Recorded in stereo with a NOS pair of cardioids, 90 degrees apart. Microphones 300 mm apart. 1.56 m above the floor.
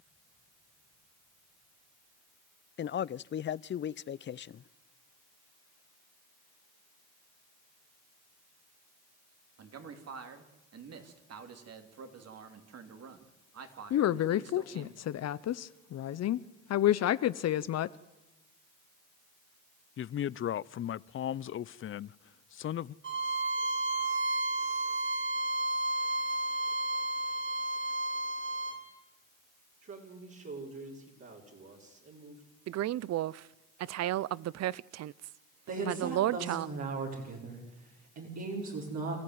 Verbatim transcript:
In August, we had two weeks vacation. Montgomery fired and missed, bowed his head, threw up his arm, and turned to run. I fired. You are very fortunate, said Athos, rising. I wish I could say as much. Give me a draught from my palms, O Finn, son of... Shrugging his shoulders, he bowed to us and moved. The Green Dwarf, A Tale of the Perfect Tense, by the Lord Charles. An hour together, and Ames was not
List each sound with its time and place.
2.8 s a man speaking: 40° left, 0.5 m
9.6 s a man speaking: 55° right, 3 m
13.9 s a woman speaking: 60° left, 0.7 m
20.0 s a man speaking: 45° left, 0.5 m
23.0 s a violin: 40° right, 5.5 m
29.8 s a woman speaking: 45° right, 4.5 m
32.7 s a woman speaking: 60° right, 0.5 m
35.7 s a woman speaking: 65° right, 5 m